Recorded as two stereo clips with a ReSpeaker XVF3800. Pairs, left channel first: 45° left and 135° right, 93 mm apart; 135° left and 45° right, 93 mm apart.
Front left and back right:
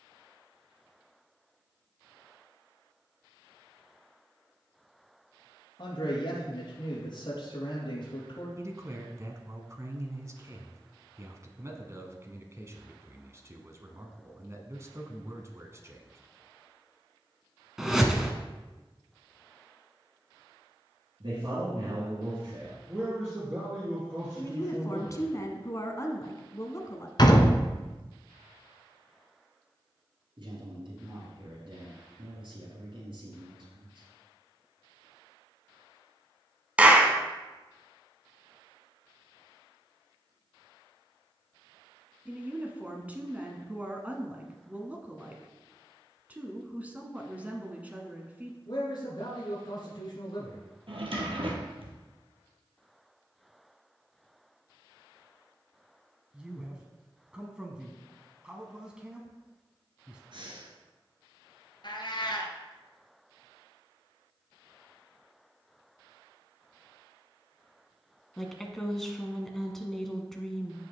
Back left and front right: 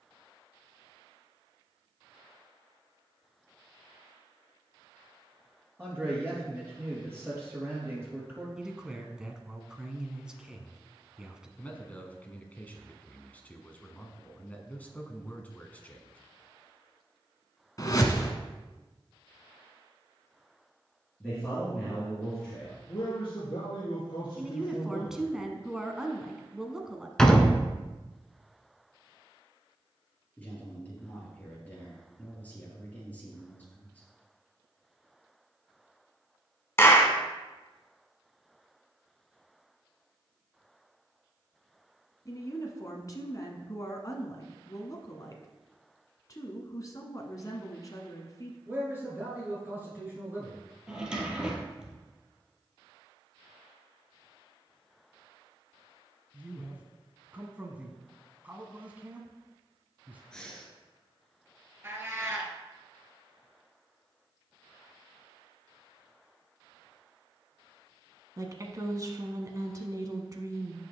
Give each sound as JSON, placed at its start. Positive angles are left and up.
{"t": 5.8, "sound": "a man speaking", "azimuth_deg": 15, "distance_m": 4.0}
{"t": 8.6, "sound": "a man speaking", "azimuth_deg": -120, "distance_m": 1.1}
{"t": 11.6, "sound": "a man speaking", "azimuth_deg": -165, "distance_m": 1.3}
{"t": 17.8, "sound": "a whoosh", "azimuth_deg": 145, "distance_m": 1.2}
{"t": 21.2, "sound": "a man speaking", "azimuth_deg": -145, "distance_m": 3.5}
{"t": 22.9, "sound": "a man speaking", "azimuth_deg": 160, "distance_m": 2.5}
{"t": 24.4, "sound": "a woman speaking", "azimuth_deg": 35, "distance_m": 1.2}
{"t": 27.2, "sound": "a door slam", "azimuth_deg": 55, "distance_m": 1.1}
{"t": 30.4, "sound": "a man speaking", "azimuth_deg": -155, "distance_m": 4.0}
{"t": 36.8, "sound": "a clap", "azimuth_deg": 165, "distance_m": 1.1}
{"t": 42.2, "sound": "a woman speaking", "azimuth_deg": 160, "distance_m": 1.3}
{"t": 48.7, "sound": "a man speaking", "azimuth_deg": 20, "distance_m": 2.0}
{"t": 50.9, "sound": "a drawer", "azimuth_deg": -125, "distance_m": 1.9}
{"t": 56.3, "sound": "a man speaking", "azimuth_deg": -75, "distance_m": 1.1}
{"t": 60.3, "sound": "breathing", "azimuth_deg": -145, "distance_m": 1.7}
{"t": 61.8, "sound": "a cat meowing", "azimuth_deg": 15, "distance_m": 1.5}
{"t": 68.4, "sound": "a woman speaking", "azimuth_deg": -40, "distance_m": 1.2}